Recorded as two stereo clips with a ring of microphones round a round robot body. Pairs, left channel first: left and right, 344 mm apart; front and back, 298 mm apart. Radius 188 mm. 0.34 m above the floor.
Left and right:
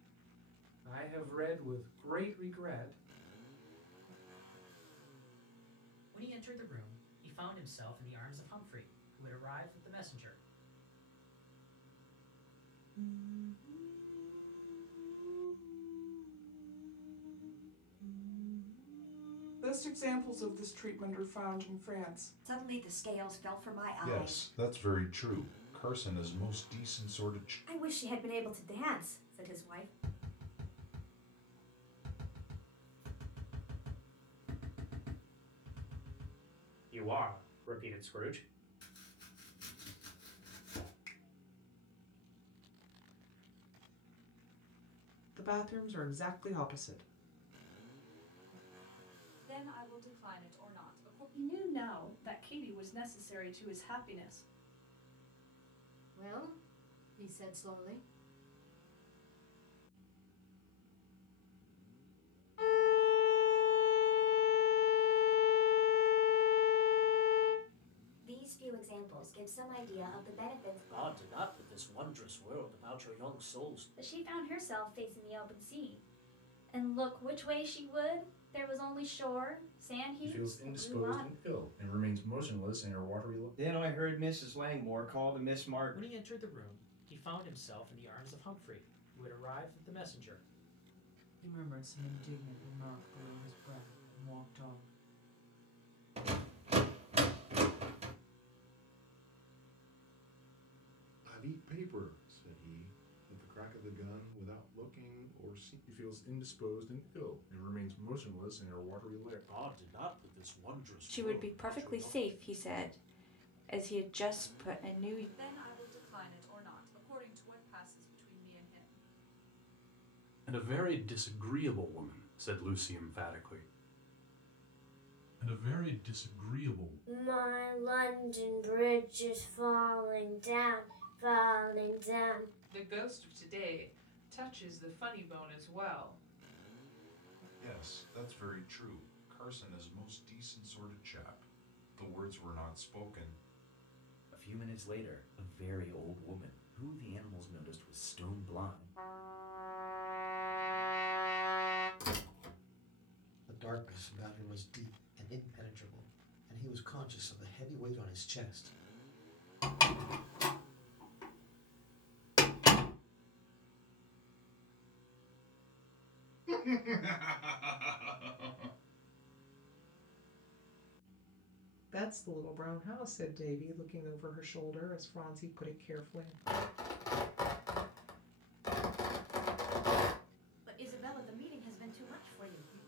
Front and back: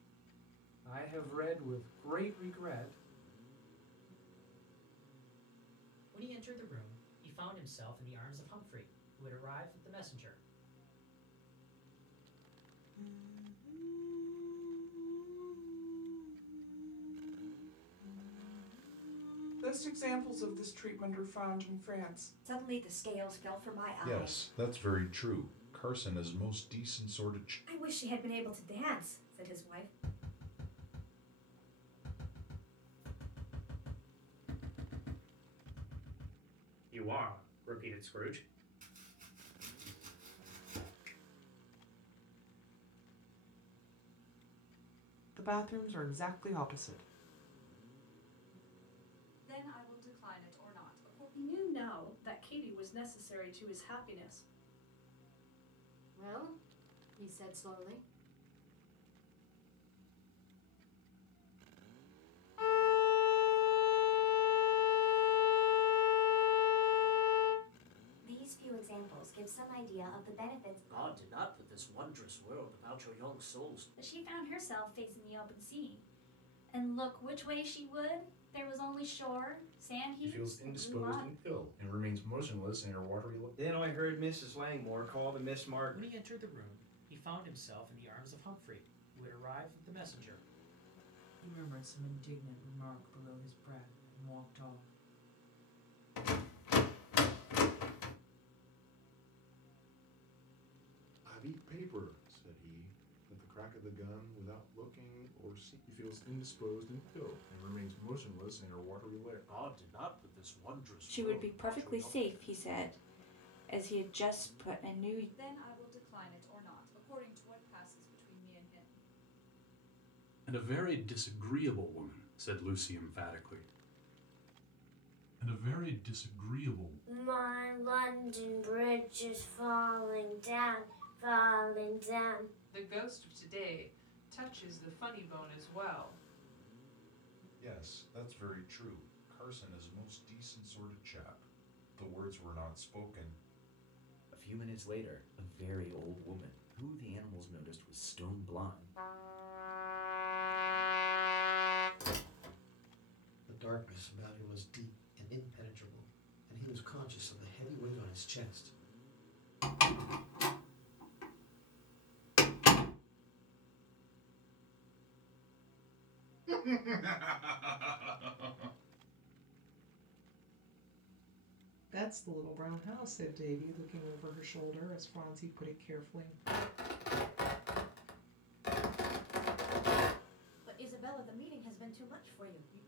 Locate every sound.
0.8 s a man speaking: 50° right, 1.3 m
6.1 s a man speaking: 115° right, 1.8 m
12.9 s singing: straight ahead, 0.9 m
19.6 s a woman speaking: 10° left, 1.8 m
22.4 s a woman speaking: 125° right, 1.4 m
24.0 s a man speaking: 50° left, 0.9 m
27.7 s a woman speaking: 170° right, 1.5 m
30.0 s tapping: 55° right, 1.3 m
36.9 s a man speaking: 150° right, 1.4 m
38.8 s chopping: 150° left, 1.4 m
41.1 s a finger snap: 10° left, 2.0 m
45.4 s a woman speaking: 80° left, 1.0 m
49.5 s a woman speaking: 20° right, 2.5 m
51.3 s a woman speaking: 15° left, 2 m
56.2 s a woman speaking: 110° right, 1.3 m
62.6 s a violin: 30° left, 0.6 m
68.2 s a woman speaking: 20° left, 2 m
70.9 s a man speaking: 150° right, 1.1 m
74.0 s a woman speaking: 5° right, 2.0 m
80.2 s a man speaking: 145° right, 1.7 m
83.6 s a man speaking: 110° right, 1.4 m
85.9 s a man speaking: 145° left, 1.0 m
91.4 s a woman speaking: 20° left, 2 m
96.2 s a rattle: 15° right, 0.5 m
101.2 s a man speaking: 115° right, 1.0 m
105.9 s a man speaking: 55° left, 1.4 m
109.5 s a man speaking: 100° right, 0.8 m
111.1 s a woman speaking: 5° left, 0.8 m
115.4 s a woman speaking: 60° right, 1.3 m
120.5 s a man speaking: 10° right, 0.9 m
125.4 s a man speaking: 115° right, 2 m
127.1 s singing: 140° right, 1.4 m
132.7 s a woman speaking: 20° right, 2.5 m
137.6 s a man speaking: 100° right, 1.6 m
144.3 s a man speaking: 45° left, 0.9 m
149.0 s a trumpet: 5° left, 0.5 m
152.0 s tearing paper: 45° left, 1.5 m
153.5 s a man speaking: 15° left, 1.8 m
159.6 s a door slam: 15° left, 1.1 m
166.5 s laughter: 175° left, 1.8 m
171.9 s a woman speaking: 140° left, 1.0 m
176.5 s tearing paper: 15° left, 0.8 m
180.7 s a woman speaking: 65° right, 1.1 m